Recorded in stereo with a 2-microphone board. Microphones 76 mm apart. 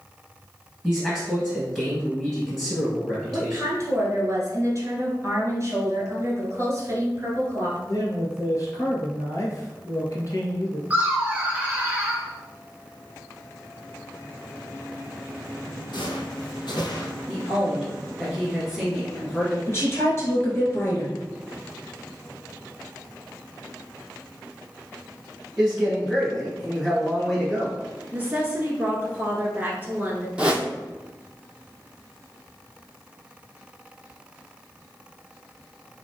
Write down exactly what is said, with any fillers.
These exploits had gained Luigi considerable reputation. What contour there was in the turn of arm and shoulder under the close-fitting purple cloth. Then with this carving knife, we'll continue the... He owned that he had seen the inverted, and she tried to look a bit brighter. It's getting very late, and you have a long way to go. Necessity brought the father back to London.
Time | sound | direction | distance
0.8 | a man speaking | 10° left (ahead or behind) | 1.7 m
3.3 | a woman speaking | 35° right (ahead or behind) | 1.4 m
7.9 | a man speaking | 45° left (ahead or behind) | 1.4 m
10.9 | laughter | 20° right (ahead or behind) | 1.1 m
15.9 | footsteps | 75° left (ahead or behind) | 1.4 m
17.3 | a woman speaking | 5° right (ahead or behind) | 1.5 m
19.7 | a woman speaking | 35° left (ahead or behind) | 1.6 m
25.6 | a man speaking | centre (ahead or behind) | 1.9 m
28.1 | a woman speaking | 25° right (ahead or behind) | 1.1 m
30.4 | a whoosh | 15° right (ahead or behind) | 0.6 m